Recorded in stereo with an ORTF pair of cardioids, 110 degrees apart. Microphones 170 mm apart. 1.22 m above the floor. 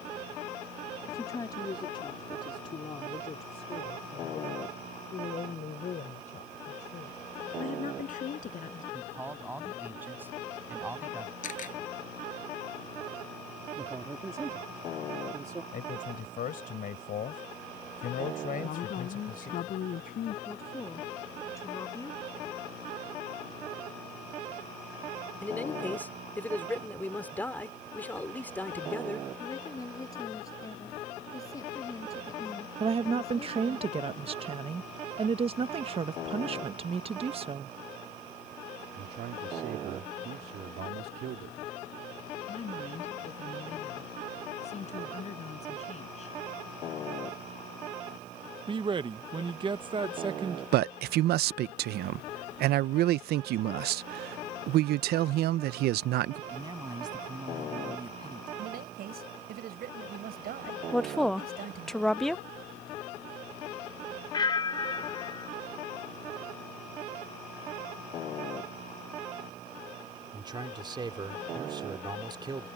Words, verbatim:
If you try to use a chalk that is too large or too small, you will only ruin the chalk for true. I have not been trained to get up. We called all the ancients and all the others. Look out, open center. April twenty-first to May fourth. Funeral train through Principal City. Shrubbery and tree port four. And in any case, if it is written that we must die, we shall at least die together. But I have not been trained to get up, Miss Channing, and it is nothing short of punishment to me to do so. I'm trying to save her. You, sir, have almost killed her. My mind, if I'm right, seemed to have undergone some change. Be ready when he gets that second... But if you must speak to him, and I really think you must, will you tell him that he is not... What for? To rob you? I'm trying to save her. You, sir, have almost killed her.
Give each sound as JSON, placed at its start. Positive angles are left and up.
{"t": 1.1, "sound": "a woman speaking", "azimuth_deg": 20}
{"t": 7.6, "sound": "a woman speaking", "azimuth_deg": 50}
{"t": 8.9, "sound": "a man speaking", "azimuth_deg": -10}
{"t": 11.4, "sound": "a camera shutter", "azimuth_deg": 50}
{"t": 13.8, "sound": "a man speaking", "azimuth_deg": -20}
{"t": 15.7, "sound": "a man speaking", "azimuth_deg": 55}
{"t": 18.6, "sound": "a woman speaking", "azimuth_deg": 55}
{"t": 20.4, "sound": "a woman speaking", "azimuth_deg": 20}
{"t": 25.4, "sound": "a man speaking", "azimuth_deg": 10}
{"t": 29.4, "sound": "a woman speaking", "azimuth_deg": 20}
{"t": 32.8, "sound": "a woman speaking", "azimuth_deg": -35}
{"t": 39.0, "sound": "a man speaking", "azimuth_deg": -65}
{"t": 42.5, "sound": "a woman speaking", "azimuth_deg": 40}
{"t": 48.7, "sound": "a man speaking", "azimuth_deg": -30}
{"t": 50.7, "sound": "a man speaking", "azimuth_deg": -65}
{"t": 56.5, "sound": "a man speaking", "azimuth_deg": -25}
{"t": 58.6, "sound": "a man speaking", "azimuth_deg": -60}
{"t": 60.9, "sound": "a woman speaking", "azimuth_deg": 0}
{"t": 64.3, "sound": "a bell", "azimuth_deg": 25}
{"t": 70.3, "sound": "a man speaking", "azimuth_deg": -25}